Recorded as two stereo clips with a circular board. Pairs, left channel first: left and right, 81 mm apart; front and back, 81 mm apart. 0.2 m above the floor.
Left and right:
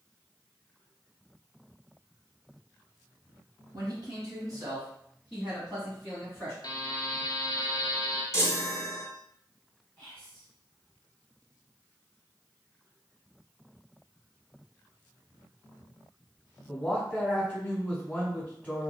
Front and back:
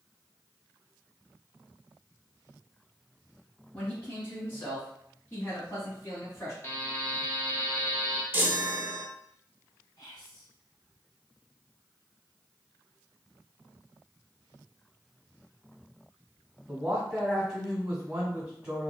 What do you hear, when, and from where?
3.7 s a man speaking: 70° right, 1.7 m; by 6.5 s 20° left, 1.3 m
6.6 s a buzzer: 55° left, 0.7 m
8.3 s a chime: 125° left, 0.6 m
10.0 s whispering: 10° left, 1.4 m
16.7 s a man speaking: 120° left, 1.2 m